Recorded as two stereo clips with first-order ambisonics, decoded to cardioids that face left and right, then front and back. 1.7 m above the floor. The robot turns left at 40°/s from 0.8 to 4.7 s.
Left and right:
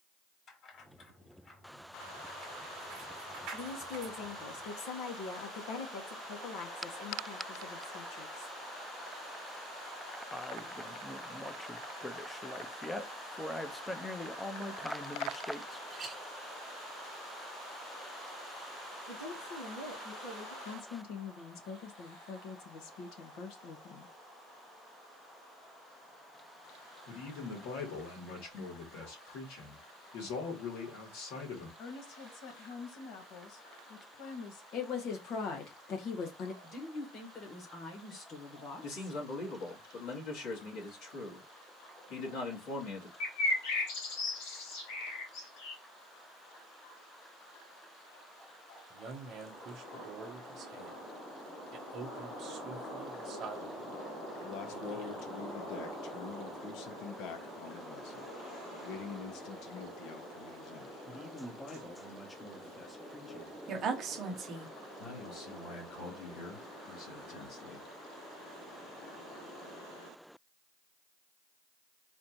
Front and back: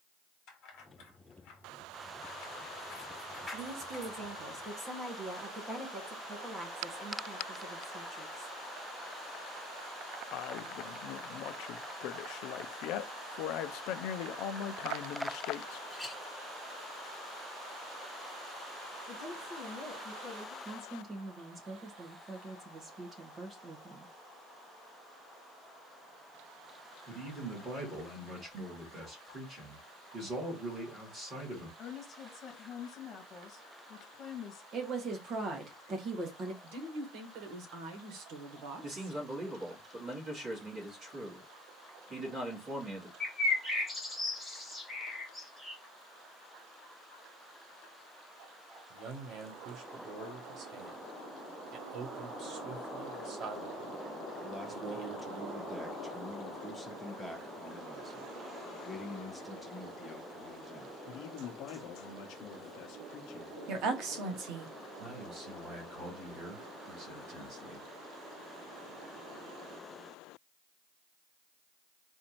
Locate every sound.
0.5 s keys jangling: 25° left, 1.3 m; by 4.2 s 110° right, 1.3 m
3.5 s a woman speaking: 155° left, 1.5 m; by 8.6 s 105° left, 1.5 m
10.3 s a man speaking: 10° left, 0.5 m
15.9 s a clink: 80° right, 1.0 m
19.1 s a woman speaking: 85° left, 2 m
20.6 s a woman speaking: 110° left, 1.1 m
27.1 s a man speaking: 105° left, 2.5 m
31.8 s a woman speaking: 65° left, 1.4 m
34.7 s a woman speaking: 125° left, 1.3 m
36.6 s a woman speaking: 150° left, 1.5 m
38.8 s a man speaking: 120° left, 2.5 m
43.2 s a bird: 90° left, 1.7 m
48.9 s a man speaking: 140° right, 1.1 m
54.4 s a man speaking: 95° left, 1.0 m
61.1 s a man speaking: 15° left, 0.9 m
63.7 s a woman speaking: 145° right, 1.1 m
65.0 s a man speaking: 130° left, 3 m